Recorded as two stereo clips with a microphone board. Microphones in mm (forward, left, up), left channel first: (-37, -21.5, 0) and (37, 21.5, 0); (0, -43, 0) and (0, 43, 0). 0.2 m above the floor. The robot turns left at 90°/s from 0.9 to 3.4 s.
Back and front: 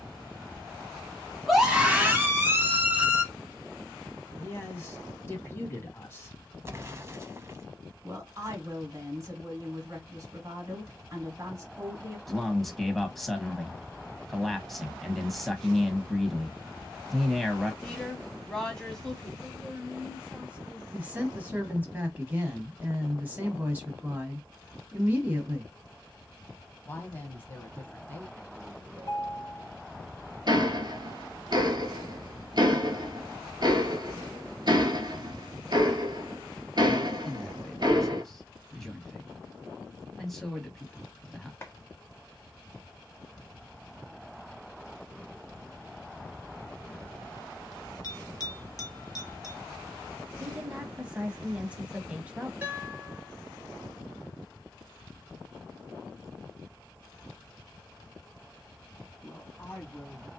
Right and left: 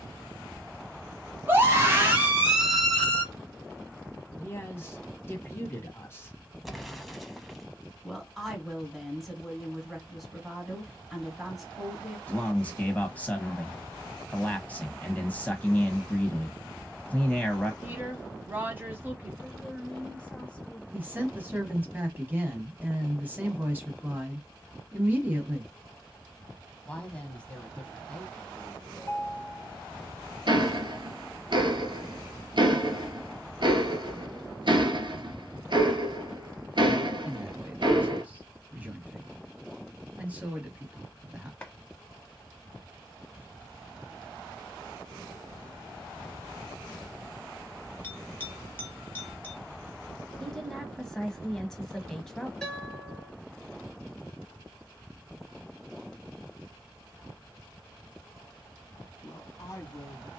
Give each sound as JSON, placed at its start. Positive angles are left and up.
{"t": 1.5, "sound": "a scream", "azimuth_deg": 115, "distance_m": 1.6}
{"t": 4.4, "sound": "a man speaking", "azimuth_deg": -125, "distance_m": 1.3}
{"t": 6.6, "sound": "an explosion", "azimuth_deg": 0, "distance_m": 0.7}
{"t": 8.0, "sound": "a woman speaking", "azimuth_deg": 5, "distance_m": 1.7}
{"t": 12.3, "sound": "a man speaking", "azimuth_deg": -65, "distance_m": 1.0}
{"t": 17.8, "sound": "a woman speaking", "azimuth_deg": 130, "distance_m": 1.1}
{"t": 19.4, "sound": "a woman speaking", "azimuth_deg": -30, "distance_m": 1.3}
{"t": 20.9, "sound": "a woman speaking", "azimuth_deg": 65, "distance_m": 1.0}
{"t": 26.9, "sound": "a woman speaking", "azimuth_deg": -145, "distance_m": 1.1}
{"t": 29.0, "sound": "a ringtone", "azimuth_deg": -120, "distance_m": 1.7}
{"t": 30.5, "sound": "ticking", "azimuth_deg": 65, "distance_m": 0.8}
{"t": 37.2, "sound": "a man speaking", "azimuth_deg": 130, "distance_m": 1.0}
{"t": 41.6, "sound": "a clap", "azimuth_deg": -145, "distance_m": 1.1}
{"t": 48.0, "sound": "a bell", "azimuth_deg": -140, "distance_m": 1.2}
{"t": 50.4, "sound": "a woman speaking", "azimuth_deg": -15, "distance_m": 1.0}
{"t": 52.6, "sound": "a guitar", "azimuth_deg": -15, "distance_m": 1.6}
{"t": 59.2, "sound": "a woman speaking", "azimuth_deg": -105, "distance_m": 1.9}